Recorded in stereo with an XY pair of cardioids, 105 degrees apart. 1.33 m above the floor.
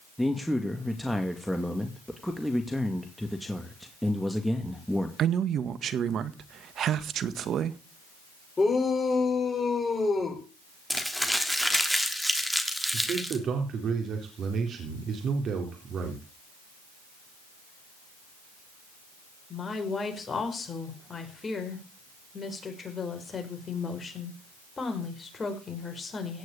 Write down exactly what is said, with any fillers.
The intruder retired for a moment, but quickly returned to the charge, and was again warned. I know you won't, she remarked, half-truthfully. Ooh! He says that Doctor Gray's explanation is no doubt right. My wife's also, I fear, Mister Travilla said with emotion, fondly stroking her sunny hair.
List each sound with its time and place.
0.2 s a man speaking: 5° left, 2 m
5.2 s a man speaking: 60° right, 1.6 m
8.6 s a shout: 25° left, 5 m
10.9 s crumpling: straight ahead, 3 m
12.9 s a man speaking: 55° right, 3.5 m
19.5 s a woman speaking: 30° left, 5.5 m